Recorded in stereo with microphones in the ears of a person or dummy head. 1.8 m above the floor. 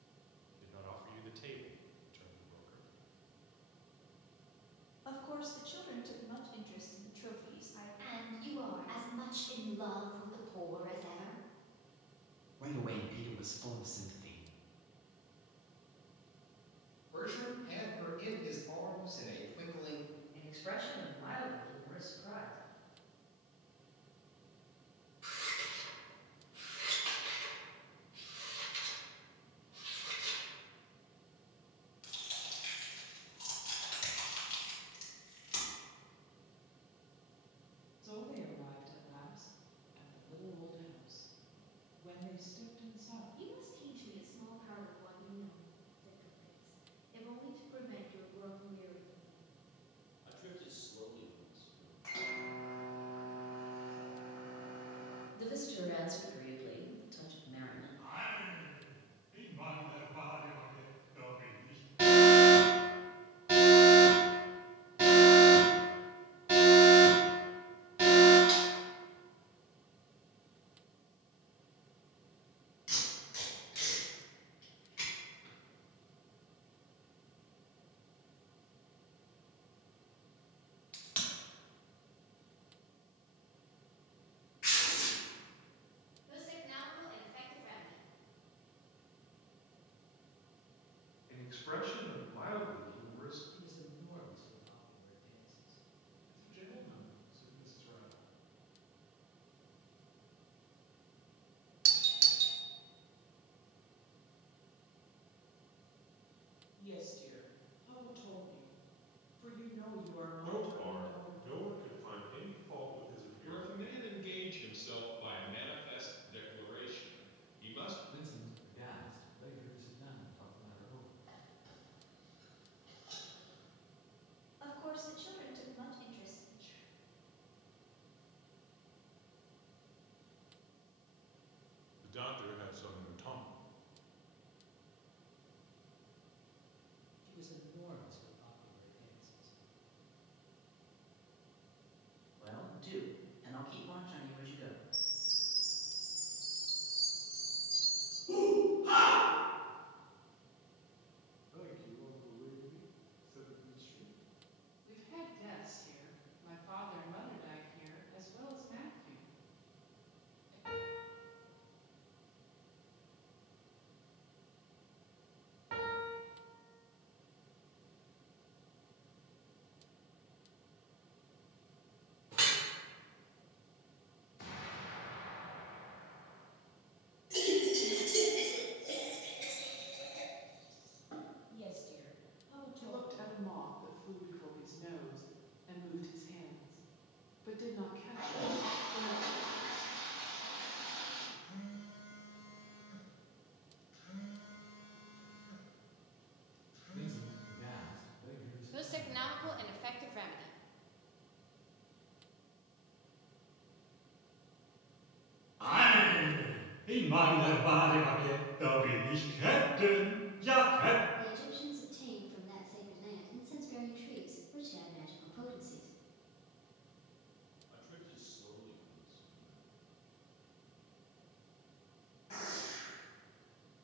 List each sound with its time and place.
0.6 s a man speaking: 55° right (ahead or behind), 0.6 m
5.0 s a woman speaking: 25° left (ahead or behind), 0.6 m
8.0 s a woman speaking: 20° right (ahead or behind), 1.2 m
12.6 s a man speaking: 25° right (ahead or behind), 0.7 m
17.1 s a man speaking: 45° left (ahead or behind), 1.5 m
20.3 s a man speaking: 35° left (ahead or behind), 1.2 m
25.2 s scissors: 15° right (ahead or behind), 1.2 m
32.0 s crushing: 50° left (ahead or behind), 1.5 m
38.0 s a woman speaking: 10° right (ahead or behind), 1.5 m
43.3 s a woman speaking: 30° right (ahead or behind), 1.2 m
50.2 s a man speaking: 40° left (ahead or behind), 1.3 m
52.0 s a microwave: 15° left (ahead or behind), 0.6 m
55.4 s a woman speaking: 60° left (ahead or behind), 0.9 m
58.0 s singing: 5° right (ahead or behind), 1.2 m
62.0 s an alarm: 15° right (ahead or behind), 1.2 m
68.5 s a snare drum: 5° right (ahead or behind), 1.3 m
72.9 s tape being pulled: 50° left (ahead or behind), 1.0 m
75.4 s a drawer: 20° left (ahead or behind), 1.8 m
80.9 s a crack: 10° left (ahead or behind), 1.1 m
84.6 s tearing paper: 50° left (ahead or behind), 0.8 m
86.3 s a woman speaking: 35° right (ahead or behind), 1.1 m
91.3 s a man speaking: 45° left (ahead or behind), 0.8 m
93.5 s a man speaking: 50° left (ahead or behind), 0.9 m
96.3 s a man speaking: 35° right (ahead or behind), 1.6 m
101.8 s a doorbell: 55° right (ahead or behind), 0.6 m
106.8 s a woman speaking: 50° left (ahead or behind), 1.6 m
110.4 s a man speaking: 45° right (ahead or behind), 1.2 m
113.5 s a man speaking: 60° left (ahead or behind), 1.5 m
118.1 s a man speaking: 20° left (ahead or behind), 1.4 m
121.2 s a squeak: 5° right (ahead or behind), 0.9 m
124.6 s a woman speaking: 10° left (ahead or behind), 1.6 m
126.6 s whispering: 20° right (ahead or behind), 0.7 m
132.0 s a man speaking: 70° right (ahead or behind), 0.6 m
137.2 s a man speaking: 50° right (ahead or behind), 1.0 m
142.4 s a man speaking: centre (ahead or behind), 1.0 m
144.9 s a chime: 10° right (ahead or behind), 1.5 m
148.3 s a shout: 20° left (ahead or behind), 1.6 m
151.5 s a man speaking: 10° right (ahead or behind), 1.5 m
154.8 s a woman speaking: 55° right (ahead or behind), 1.0 m
160.7 s a piano: 5° left (ahead or behind), 1.2 m
165.7 s a piano: 40° right (ahead or behind), 0.6 m
172.3 s dripping: 15° right (ahead or behind), 1.0 m
174.4 s an explosion: 45° left (ahead or behind), 0.6 m
177.3 s a splash: 20° left (ahead or behind), 1.2 m
181.5 s a woman speaking: 35° left (ahead or behind), 0.8 m
182.8 s a woman speaking: 15° left (ahead or behind), 0.8 m
188.2 s a toilet flushing: 5° left (ahead or behind), 1.9 m
191.4 s a phone buzzing: 65° left (ahead or behind), 0.5 m
196.9 s a man speaking: 15° left (ahead or behind), 1.2 m
198.7 s a woman speaking: 25° right (ahead or behind), 0.5 m
205.6 s singing: 5° right (ahead or behind), 0.9 m
211.2 s a woman speaking: 15° left (ahead or behind), 0.9 m
217.7 s a man speaking: 15° left (ahead or behind), 1.4 m
222.3 s a gunshot: 35° left (ahead or behind), 1.2 m